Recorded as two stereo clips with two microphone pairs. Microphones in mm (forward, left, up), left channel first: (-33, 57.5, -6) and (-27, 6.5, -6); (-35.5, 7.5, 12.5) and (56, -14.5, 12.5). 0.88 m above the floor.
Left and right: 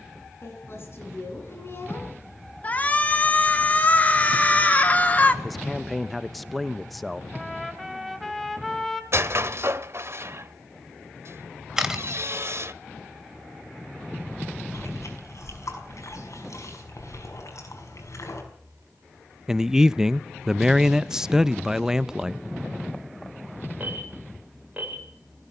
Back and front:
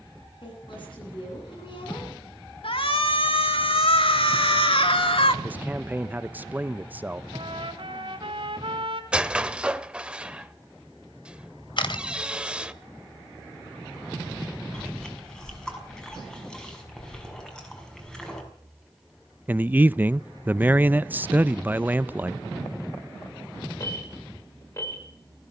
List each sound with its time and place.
0.4 s a woman speaking: 135° left, 10 m
2.6 s a shout: 155° left, 2 m
5.4 s a man speaking: 20° left, 0.7 m
7.3 s a trumpet: 10° left, 2 m
9.1 s a squeak: 90° right, 0.8 m
11.8 s a camera shutter: 165° right, 2 m
14.7 s chewing: 85° left, 5.5 m
19.5 s a man speaking: 10° right, 0.5 m
23.8 s an alarm: 140° right, 6 m